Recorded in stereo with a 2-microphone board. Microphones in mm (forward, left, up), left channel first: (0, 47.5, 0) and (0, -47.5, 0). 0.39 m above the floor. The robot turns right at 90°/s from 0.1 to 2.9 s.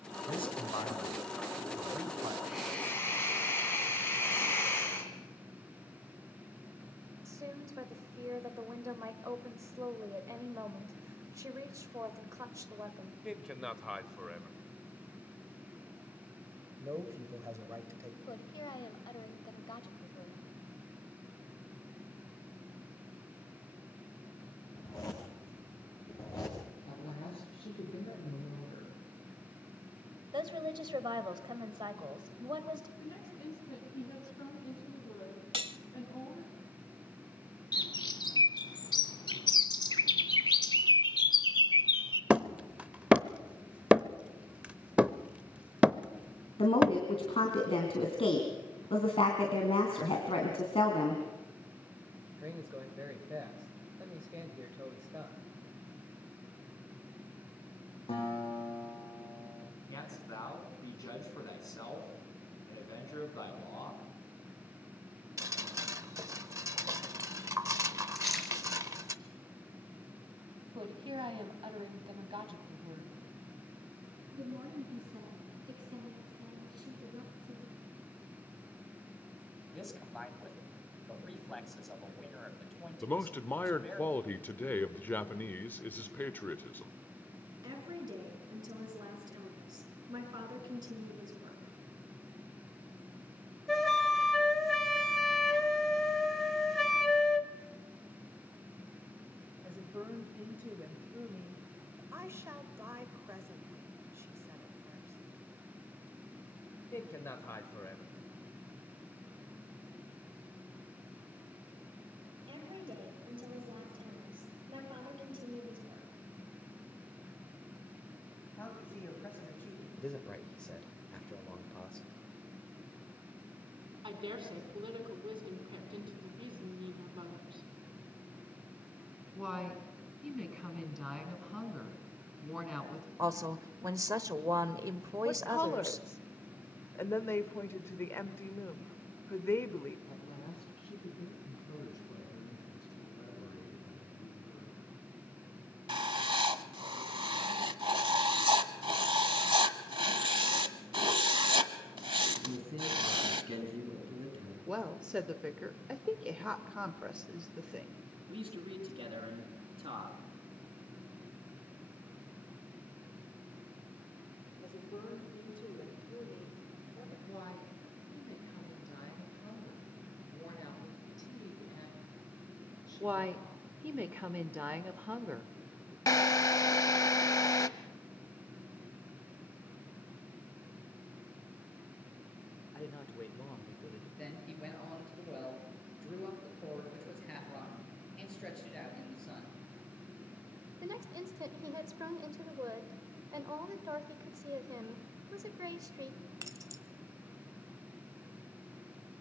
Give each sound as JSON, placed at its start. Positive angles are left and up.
{"t": 0.3, "sound": "a man speaking", "azimuth_deg": 60, "distance_m": 3.5}
{"t": 2.4, "sound": "a hiss", "azimuth_deg": -15, "distance_m": 3.5}
{"t": 7.2, "sound": "a woman speaking", "side_deg": -35, "distance_m": 1.7}
{"t": 13.2, "sound": "a man speaking", "side_deg": -5, "distance_m": 1.1}
{"t": 16.8, "sound": "a man speaking", "side_deg": -30, "distance_m": 1.6}
{"t": 18.3, "sound": "a woman speaking", "side_deg": 55, "distance_m": 1.5}
{"t": 24.8, "sound": "a zipper", "side_deg": 40, "distance_m": 6.5}
{"t": 26.9, "sound": "a woman speaking", "side_deg": 70, "distance_m": 6.0}
{"t": 30.3, "sound": "a woman speaking", "side_deg": -55, "distance_m": 1.8}
{"t": 33.0, "sound": "a woman speaking", "side_deg": 45, "distance_m": 5.0}
{"t": 35.5, "sound": "cutlery clinking", "side_deg": -65, "distance_m": 1.0}
{"t": 37.7, "sound": "a bird", "side_deg": 50, "distance_m": 0.6}
{"t": 42.3, "sound": "hammering", "side_deg": -15, "distance_m": 0.7}
{"t": 46.6, "sound": "a woman speaking", "side_deg": 75, "distance_m": 3.0}
{"t": 52.4, "sound": "a man speaking", "side_deg": -25, "distance_m": 1.8}
{"t": 58.1, "sound": "a guitar", "side_deg": 75, "distance_m": 6.5}
{"t": 59.9, "sound": "a man speaking", "side_deg": 40, "distance_m": 4.5}
{"t": 65.4, "sound": "dripping", "side_deg": -35, "distance_m": 0.8}
{"t": 68.2, "sound": "a splash", "side_deg": 0, "distance_m": 2.5}
{"t": 70.8, "sound": "a woman speaking", "side_deg": -65, "distance_m": 2.0}
{"t": 74.3, "sound": "a woman speaking", "side_deg": -50, "distance_m": 6.0}
{"t": 79.7, "sound": "a man speaking", "side_deg": 0, "distance_m": 2.5}
{"t": 83.0, "sound": "a man speaking", "side_deg": 20, "distance_m": 0.9}
{"t": 87.6, "sound": "a woman speaking", "side_deg": -45, "distance_m": 6.5}
{"t": 93.7, "sound": "a flute", "side_deg": 5, "distance_m": 1.8}
{"t": 99.6, "sound": "a woman speaking", "side_deg": -20, "distance_m": 1.9}
{"t": 102.1, "sound": "a woman speaking", "side_deg": -25, "distance_m": 1.8}
{"t": 106.9, "sound": "a man speaking", "side_deg": 30, "distance_m": 1.5}
{"t": 112.5, "sound": "a woman speaking", "side_deg": -60, "distance_m": 9.5}
{"t": 118.6, "sound": "a man speaking", "side_deg": 20, "distance_m": 2.5}
{"t": 120.0, "sound": "a man speaking", "side_deg": 10, "distance_m": 1.2}
{"t": 124.0, "sound": "a woman speaking", "side_deg": -60, "distance_m": 3.5}
{"t": 129.3, "sound": "a woman speaking", "side_deg": -5, "distance_m": 5.0}
{"t": 133.2, "sound": "a woman speaking", "side_deg": -35, "distance_m": 1.1}
{"t": 135.2, "sound": "a woman speaking", "side_deg": 25, "distance_m": 1.2}
{"t": 140.1, "sound": "a woman speaking", "side_deg": 70, "distance_m": 4.0}
{"t": 141.4, "sound": "a man speaking", "side_deg": 40, "distance_m": 5.0}
{"t": 145.9, "sound": "writing", "side_deg": -60, "distance_m": 1.0}
{"t": 152.4, "sound": "a man speaking", "side_deg": -70, "distance_m": 6.0}
{"t": 154.7, "sound": "a woman speaking", "side_deg": -10, "distance_m": 0.9}
{"t": 158.3, "sound": "a man speaking", "side_deg": -65, "distance_m": 5.5}
{"t": 164.6, "sound": "a woman speaking", "side_deg": 60, "distance_m": 9.0}
{"t": 167.2, "sound": "a woman speaking", "side_deg": 40, "distance_m": 5.0}
{"t": 173.0, "sound": "a woman speaking", "side_deg": -20, "distance_m": 1.0}
{"t": 176.1, "sound": "a drill", "side_deg": 40, "distance_m": 0.7}
{"t": 182.7, "sound": "a man speaking", "side_deg": 20, "distance_m": 1.0}
{"t": 184.2, "sound": "a man speaking", "side_deg": 10, "distance_m": 7.0}
{"t": 190.8, "sound": "a woman speaking", "side_deg": -40, "distance_m": 1.5}
{"t": 196.4, "sound": "keys jangling", "side_deg": -35, "distance_m": 1.1}